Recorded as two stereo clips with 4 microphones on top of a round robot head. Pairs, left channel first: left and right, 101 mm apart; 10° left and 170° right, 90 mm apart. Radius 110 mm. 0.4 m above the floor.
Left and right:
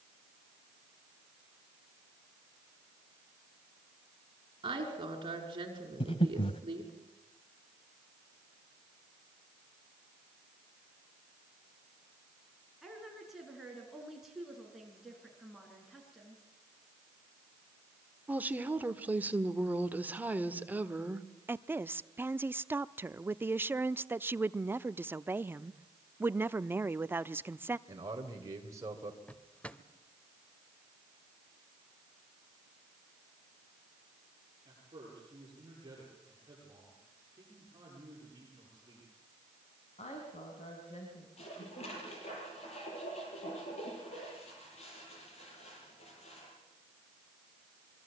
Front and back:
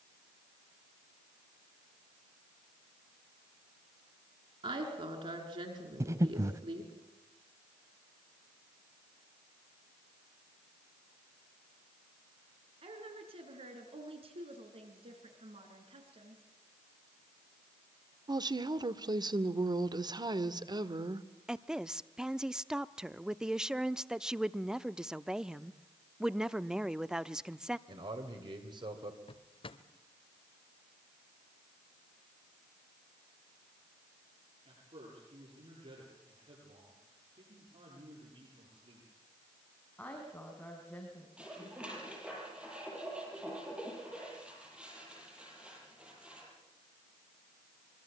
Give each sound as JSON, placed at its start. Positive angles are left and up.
{"t": 4.6, "sound": "a woman speaking", "azimuth_deg": -140, "distance_m": 5.5}
{"t": 6.0, "sound": "breathing", "azimuth_deg": 130, "distance_m": 1.0}
{"t": 12.8, "sound": "a woman speaking", "azimuth_deg": 180, "distance_m": 5.0}
{"t": 18.3, "sound": "a woman speaking", "azimuth_deg": -160, "distance_m": 1.5}
{"t": 21.5, "sound": "a woman speaking", "azimuth_deg": -105, "distance_m": 0.8}
{"t": 27.9, "sound": "a man speaking", "azimuth_deg": -145, "distance_m": 2.5}
{"t": 29.3, "sound": "a drawer", "azimuth_deg": 10, "distance_m": 1.1}
{"t": 34.6, "sound": "a man speaking", "azimuth_deg": -145, "distance_m": 9.5}
{"t": 40.0, "sound": "a woman speaking", "azimuth_deg": 80, "distance_m": 4.5}
{"t": 41.4, "sound": "dishes clattering", "azimuth_deg": 110, "distance_m": 9.5}